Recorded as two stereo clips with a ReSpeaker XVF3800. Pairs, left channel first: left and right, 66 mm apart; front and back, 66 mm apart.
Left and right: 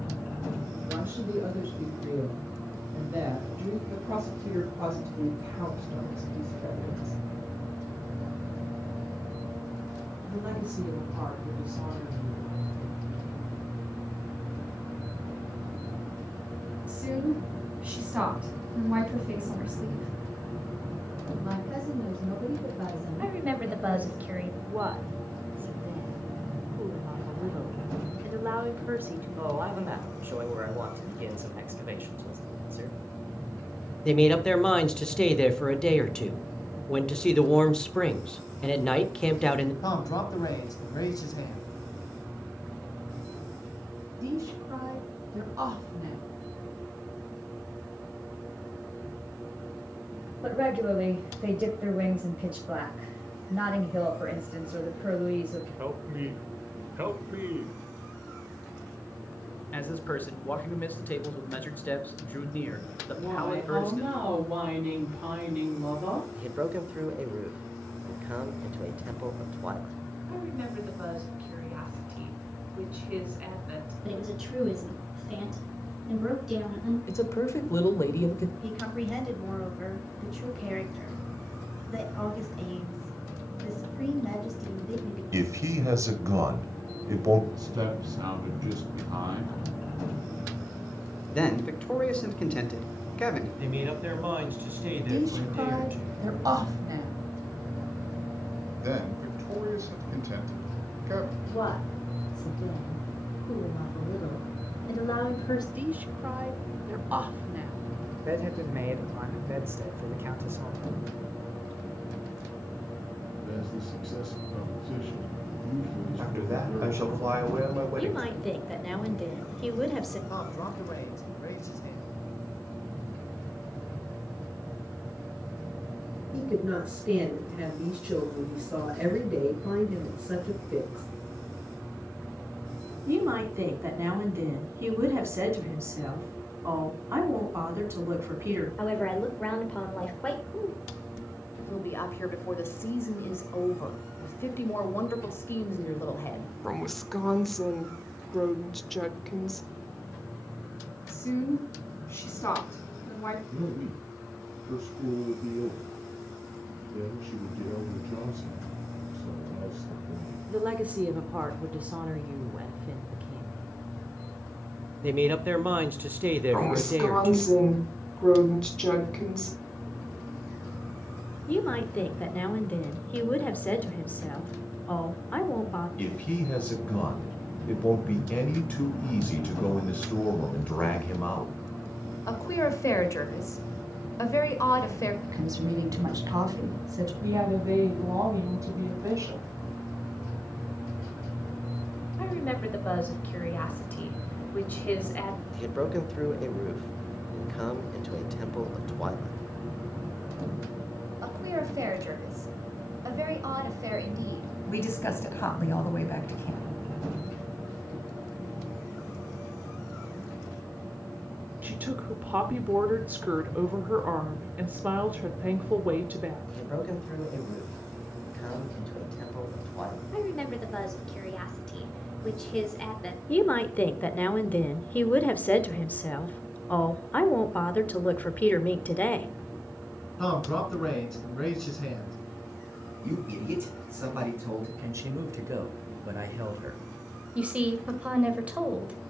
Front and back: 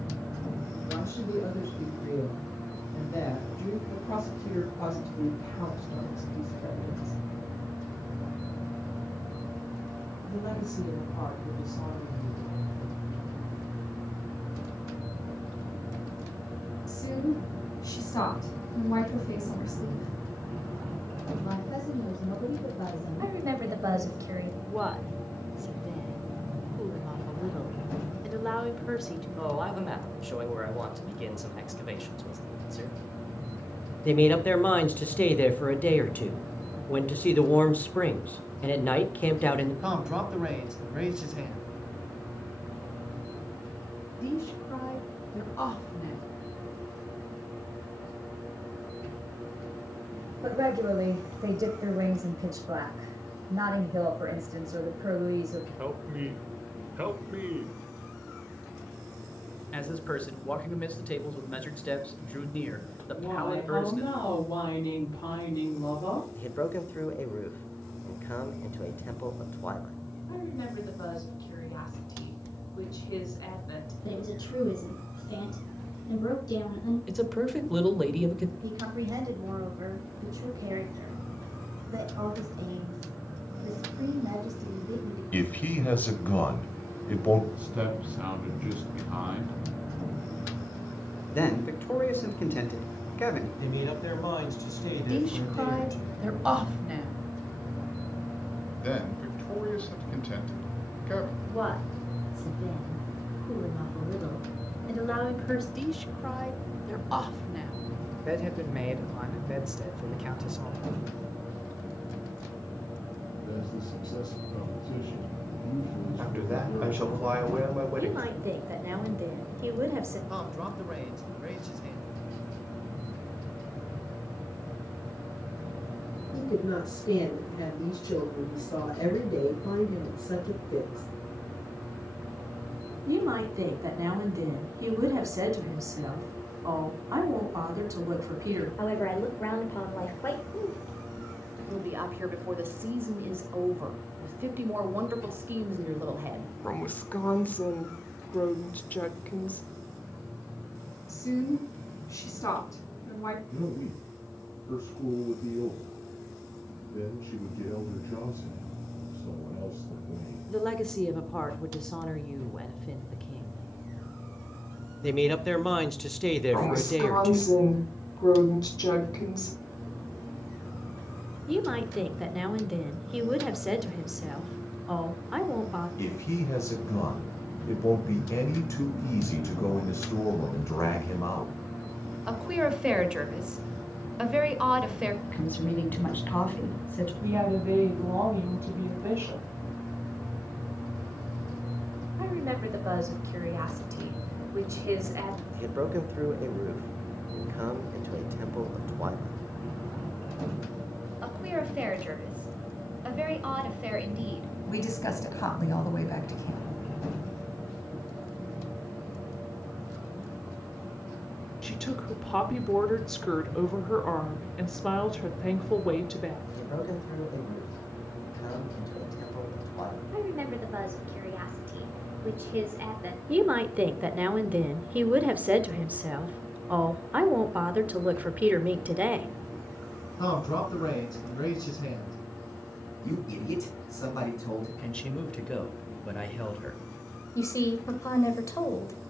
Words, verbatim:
Why should the others be real? And that drew the prosecutor positively pounced on this piece of evidence. The legacy of a park would dishonor you. Soon, she stopped and wiped her face on her sleeve. My cousin knows nobody but Buzzum. I remember the buzz of carrying what? Said then, cooling off a little, and allowing Percy to... Oh, I have a map showing where I want to begin some excavations, was the answer. They made up their minds to stay there for a day or two, went to see the warm springs, and at night camped out in... Tom dropped the reins and raised his hand. These, she cried, they're off now. But regularly, they dip their wings in pitch black. Notting Hill, for instance, or the Curlews of... Help me! Help me! As this person, walking amidst the tables with measured steps, drew near, the pallid burst... Oh no, whining, pining lover. He had broken through a roof and come into a temple of twilight. I remember the buzz of curiosity, which his advent... But it was a truism, a phantom, and broke down... Un it's a perfect little lady of a... He comprehended, moreover, the true character, that all his aims, the supreme majesty and dignity... If he has a gun, it won't... Steps sounded just behind. Then, victorious and contented, Gavin... They made up their minds to stay there for a day or two. They're off now. Then, victorious and contented, Gavin... What? Said then, cooling off a little, and allowing Percy... These, she cried, they're off now. A bed had been made on a bedstead for the Countess only. But as the success of proposition usually is... After that, I shall fly away on my wedding. You might think that now and then he would have said... Tom dropped the reins and raised his hand. He could not stand to have these children he saw every day find him in such a fix. You might think that now and then he would have said to himself, oh, I won't bother to look for Peter. However, I look round upon life quite cool. You'll be up here before the season is over, with fifty more wonderful schemes in your little head. From Wisconsin, groaned Judkins. Soon, she stopped and wiped... In a week, her school would be over. Then she would get Elder Johnson or someone else the blame. The legacy of a part would dishonor you and offend the king. They made up their minds to stay there for a day or two. Wisconsin, groaned Judkins. You might think that now and then he would have said to himself, oh, I won't bother. If he has a gun, it won't be any too easy to go in the storeroom and drag him out. A queer affair, Jervis. A very odd affair. Comes from eating too much toffee. Said he had a vague longing to be a bishop. I remember the buzz of curiosity, which his ad... He had broken through a roof and come into a temple of twilight. A queer affair, Jervis. A very odd affair indeed. We discussed it hotly all the way back to camp. She took her poppy-bordered skirt over her arm and smiled her thankful way to bed. He had broken through a roof and come into a temple of twilight. I remember the buzz of curiosity, which his advent... You might think that now and then he would have said to himself, oh, I won't bother to look for Peter Mink today. Tom dropped the reins and raised his hand. You idiot, somebody told him. And she moved to go, but I held her. You see, Papa never told.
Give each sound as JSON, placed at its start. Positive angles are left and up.
{"t": 0.9, "sound": "a woman speaking", "azimuth_deg": -40, "distance_m": 2.5}
{"t": 3.9, "sound": "a woman speaking", "azimuth_deg": -40, "distance_m": 5.5}
{"t": 10.2, "sound": "a woman speaking", "azimuth_deg": -20, "distance_m": 3.5}
{"t": 16.9, "sound": "a woman speaking", "azimuth_deg": -20, "distance_m": 3.0}
{"t": 21.4, "sound": "a woman speaking", "azimuth_deg": -20, "distance_m": 4.5}
{"t": 23.2, "sound": "a woman speaking", "azimuth_deg": -150, "distance_m": 1.8}
{"t": 24.6, "sound": "a woman speaking", "azimuth_deg": -95, "distance_m": 1.0}
{"t": 29.4, "sound": "a man speaking", "azimuth_deg": -90, "distance_m": 1.6}
{"t": 34.0, "sound": "a man speaking", "azimuth_deg": 20, "distance_m": 1.0}
{"t": 39.8, "sound": "a man speaking", "azimuth_deg": 105, "distance_m": 2.0}
{"t": 44.2, "sound": "a woman speaking", "azimuth_deg": -50, "distance_m": 5.5}
{"t": 50.4, "sound": "a woman speaking", "azimuth_deg": -160, "distance_m": 2.0}
{"t": 55.8, "sound": "a man speaking", "azimuth_deg": -125, "distance_m": 1.4}
{"t": 59.7, "sound": "a man speaking", "azimuth_deg": 50, "distance_m": 1.1}
{"t": 63.0, "sound": "a woman speaking", "azimuth_deg": -30, "distance_m": 6.0}
{"t": 66.3, "sound": "a man speaking", "azimuth_deg": -35, "distance_m": 1.0}
{"t": 70.3, "sound": "a woman speaking", "azimuth_deg": -20, "distance_m": 4.5}
{"t": 74.0, "sound": "a woman speaking", "azimuth_deg": -10, "distance_m": 4.5}
{"t": 77.1, "sound": "a man speaking", "azimuth_deg": 90, "distance_m": 1.2}
{"t": 78.6, "sound": "a woman speaking", "azimuth_deg": 180, "distance_m": 1.5}
{"t": 85.3, "sound": "a man speaking", "azimuth_deg": -60, "distance_m": 1.4}
{"t": 87.5, "sound": "a man speaking", "azimuth_deg": -110, "distance_m": 3.0}
{"t": 91.3, "sound": "a man speaking", "azimuth_deg": 25, "distance_m": 1.0}
{"t": 93.6, "sound": "a man speaking", "azimuth_deg": -30, "distance_m": 2.5}
{"t": 95.1, "sound": "a woman speaking", "azimuth_deg": -105, "distance_m": 2.0}
{"t": 98.8, "sound": "a man speaking", "azimuth_deg": -65, "distance_m": 1.7}
{"t": 101.4, "sound": "a woman speaking", "azimuth_deg": 85, "distance_m": 3.5}
{"t": 105.8, "sound": "a woman speaking", "azimuth_deg": -90, "distance_m": 0.8}
{"t": 108.2, "sound": "a man speaking", "azimuth_deg": -105, "distance_m": 1.0}
{"t": 113.4, "sound": "a man speaking", "azimuth_deg": -5, "distance_m": 5.0}
{"t": 116.2, "sound": "a man speaking", "azimuth_deg": -120, "distance_m": 1.8}
{"t": 118.0, "sound": "a woman speaking", "azimuth_deg": 180, "distance_m": 1.7}
{"t": 120.3, "sound": "a man speaking", "azimuth_deg": 105, "distance_m": 1.8}
{"t": 126.3, "sound": "a woman speaking", "azimuth_deg": -15, "distance_m": 6.5}
{"t": 133.1, "sound": "a woman speaking", "azimuth_deg": -140, "distance_m": 3.0}
{"t": 138.8, "sound": "a woman speaking", "azimuth_deg": 25, "distance_m": 1.3}
{"t": 141.6, "sound": "a woman speaking", "azimuth_deg": 135, "distance_m": 1.8}
{"t": 146.6, "sound": "a woman speaking", "azimuth_deg": 5, "distance_m": 0.8}
{"t": 151.1, "sound": "a woman speaking", "azimuth_deg": 40, "distance_m": 3.5}
{"t": 153.5, "sound": "a man speaking", "azimuth_deg": -40, "distance_m": 5.0}
{"t": 160.5, "sound": "a woman speaking", "azimuth_deg": -65, "distance_m": 0.9}
{"t": 165.0, "sound": "a man speaking", "azimuth_deg": -80, "distance_m": 0.8}
{"t": 166.5, "sound": "a woman speaking", "azimuth_deg": 10, "distance_m": 4.5}
{"t": 171.5, "sound": "a woman speaking", "azimuth_deg": 100, "distance_m": 1.3}
{"t": 176.0, "sound": "a man speaking", "azimuth_deg": 25, "distance_m": 1.9}
{"t": 182.3, "sound": "a woman speaking", "azimuth_deg": 110, "distance_m": 1.5}
{"t": 185.2, "sound": "a woman speaking", "azimuth_deg": -60, "distance_m": 2.5}
{"t": 187.2, "sound": "a woman speaking", "azimuth_deg": -120, "distance_m": 3.0}
{"t": 192.2, "sound": "a woman speaking", "azimuth_deg": 150, "distance_m": 2.0}
{"t": 195.5, "sound": "a man speaking", "azimuth_deg": 175, "distance_m": 1.0}
{"t": 201.2, "sound": "a woman speaking", "azimuth_deg": -110, "distance_m": 2.0}
{"t": 204.7, "sound": "a woman speaking", "azimuth_deg": 35, "distance_m": 2.0}
{"t": 211.6, "sound": "a woman speaking", "azimuth_deg": -75, "distance_m": 0.9}
{"t": 216.5, "sound": "a man speaking", "azimuth_deg": 15, "distance_m": 3.0}
{"t": 220.1, "sound": "a woman speaking", "azimuth_deg": 165, "distance_m": 1.0}
{"t": 223.3, "sound": "a woman speaking", "azimuth_deg": 135, "distance_m": 0.9}
{"t": 230.2, "sound": "a man speaking", "azimuth_deg": 5, "distance_m": 5.0}
{"t": 233.0, "sound": "a man speaking", "azimuth_deg": -35, "distance_m": 5.0}
{"t": 234.8, "sound": "a man speaking", "azimuth_deg": -70, "distance_m": 1.2}
{"t": 237.3, "sound": "a woman speaking", "azimuth_deg": -25, "distance_m": 1.8}